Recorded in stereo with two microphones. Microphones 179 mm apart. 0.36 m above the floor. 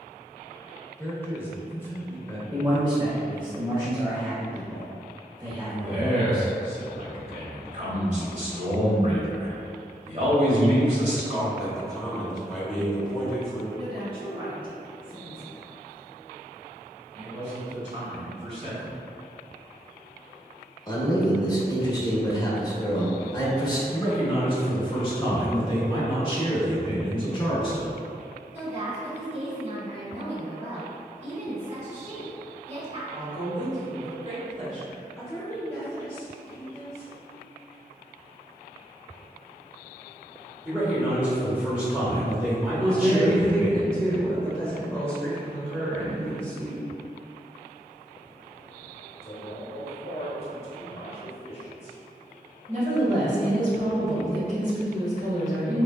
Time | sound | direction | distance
1.0 | a man speaking | 15° left (ahead or behind) | 0.8 m
2.5 | a man speaking | 25° right (ahead or behind) | 1.0 m
5.8 | a man speaking | 45° right (ahead or behind) | 1.4 m
11.6 | a man speaking | 5° left (ahead or behind) | 0.9 m
13.8 | a woman speaking | 30° right (ahead or behind) | 1.2 m
17.1 | a man speaking | 35° right (ahead or behind) | 1.9 m
20.9 | a man speaking | 25° left (ahead or behind) | 0.8 m
23.9 | a man speaking | 30° left (ahead or behind) | 1.3 m
28.5 | a woman speaking | 40° right (ahead or behind) | 1.6 m
33.1 | a woman speaking | 50° right (ahead or behind) | 1.4 m
35.1 | a woman speaking | 15° left (ahead or behind) | 1.7 m
40.6 | a man speaking | 5° right (ahead or behind) | 1.2 m
42.8 | a woman speaking | 5° left (ahead or behind) | 1.1 m
49.2 | a man speaking | 40° left (ahead or behind) | 1.1 m
52.7 | a woman speaking | 50° right (ahead or behind) | 1.7 m